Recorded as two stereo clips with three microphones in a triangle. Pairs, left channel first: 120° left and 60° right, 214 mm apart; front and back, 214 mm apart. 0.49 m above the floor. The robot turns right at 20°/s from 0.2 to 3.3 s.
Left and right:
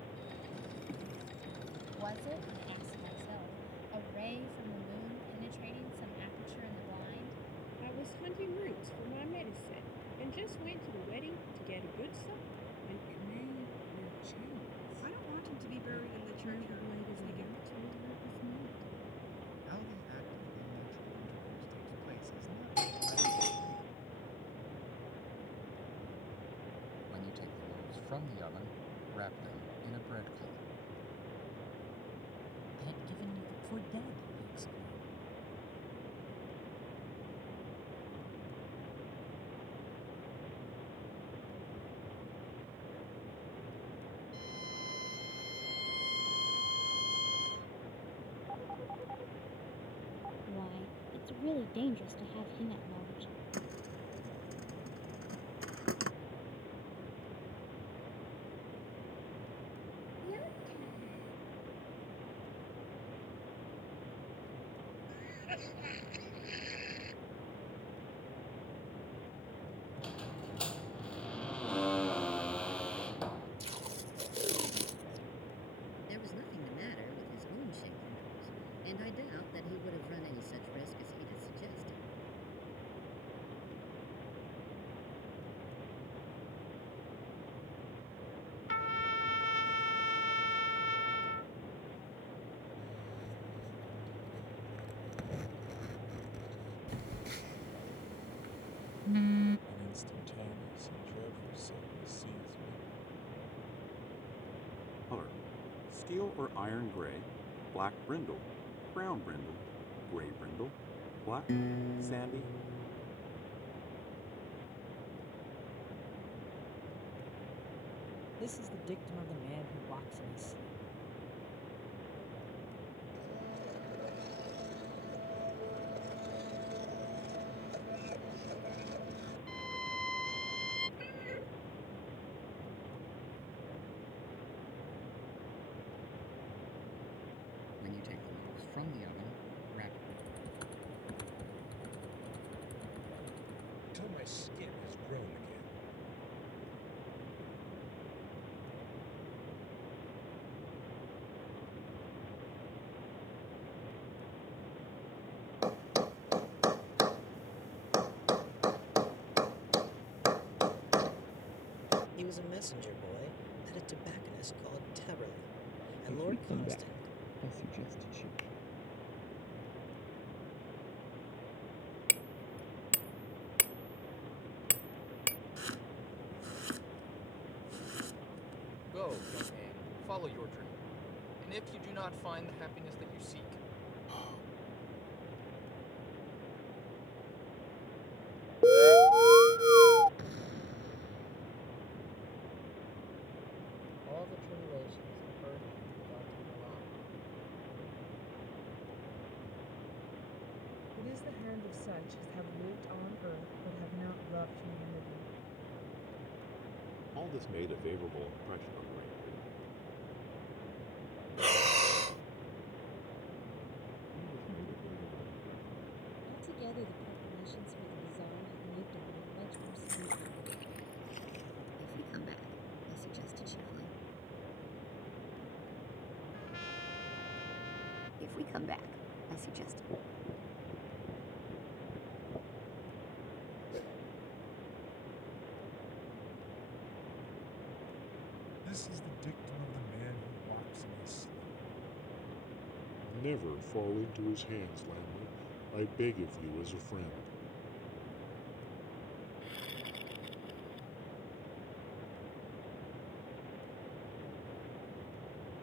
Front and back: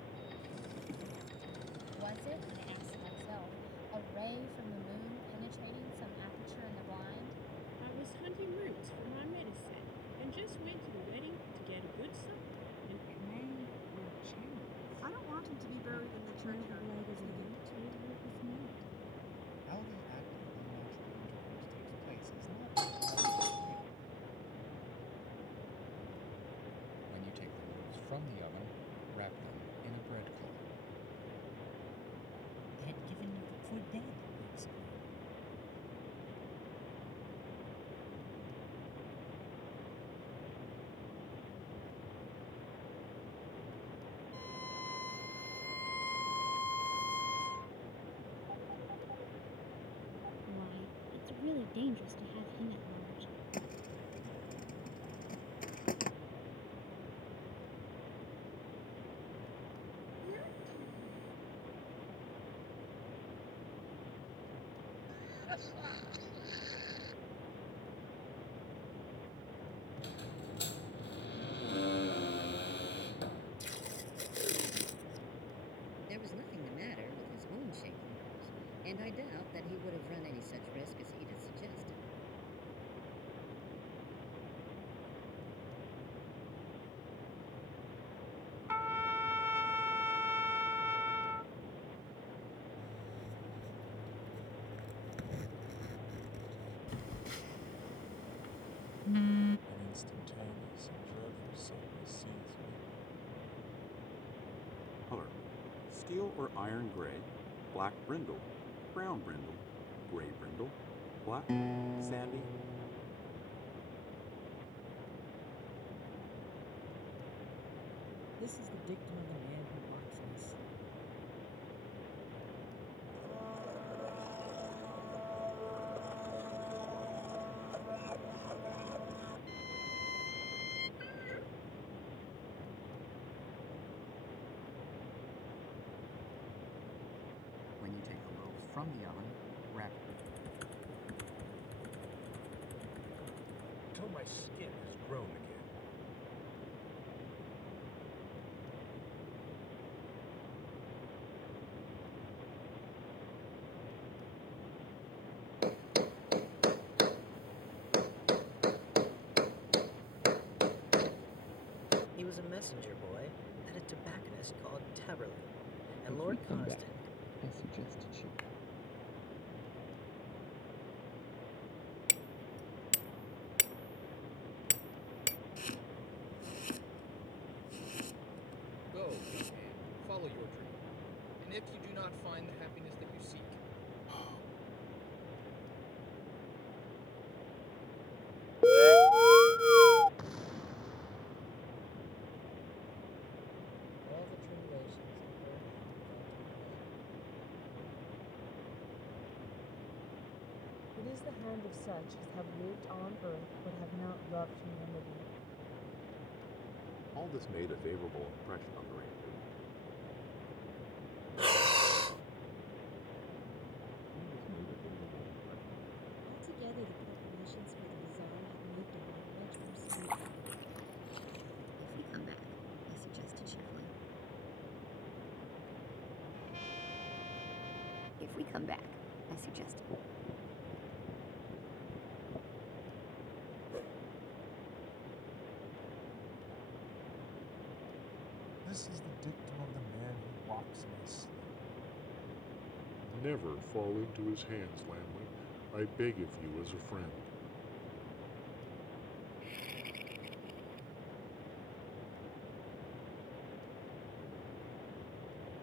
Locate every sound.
1.9 s a woman speaking: 135° right; by 7.4 s 110° right
7.8 s a woman speaking: 165° left
13.1 s a woman speaking: 85° left
15.0 s a woman speaking: 105° right
16.4 s a woman speaking: 105° left
19.7 s a man speaking: 45° right
22.8 s a doorbell: 130° left
27.1 s a man speaking: 125° right
32.8 s a man speaking: 50° left
44.3 s a violin: 80° right
48.5 s a phone ringing: 140° right
50.5 s a woman speaking: 175° right
53.5 s a thud: 50° right
60.2 s a child speaking: 170° left
65.1 s a cough: 110° right
70.0 s a squeak: 35° left
73.6 s tape being pulled: straight ahead
76.1 s a woman speaking: 135° left
88.7 s a trumpet: 100° left
92.8 s a zipper: 145° right
96.9 s a phone buzzing: 25° right
99.7 s a man speaking: 65° left
105.1 s a man speaking: 60° left
111.5 s a guitar: 95° left
118.4 s a man speaking: 150° right
123.2 s a blender: 100° right
129.5 s a violin: 35° left
131.0 s a cat meowing: 15° right
137.8 s a man speaking: 105° right
140.1 s typing on a keyboard: 170° right
143.9 s a man speaking: 80° right
155.6 s a thud: 135° right
162.2 s a man speaking: 80° left
166.1 s a woman speaking: 65° left
168.4 s a clap: 80° left
172.1 s hammering: 160° right
175.6 s chopping: 50° right
178.9 s a man speaking: 150° right
184.1 s whispering: 60° left
188.6 s an alarm: 100° right
190.2 s an explosion: 90° right
194.1 s a man speaking: 25° left
201.0 s a woman speaking: 65° right
207.2 s a man speaking: 55° right
211.4 s breathing: 115° right
214.1 s a man speaking: 65° left
216.3 s a woman speaking: 155° left
219.5 s footsteps: 135° left; by 221.7 s 60° left
221.8 s a woman speaking: 155° left
226.3 s a trumpet: 125° left
228.2 s a woman speaking: 115° right
229.9 s tapping: 55° left
233.7 s a whoosh: 100° left
238.7 s a man speaking: 110° left
243.0 s a man speaking: 105° left
249.4 s a whoosh: 130° left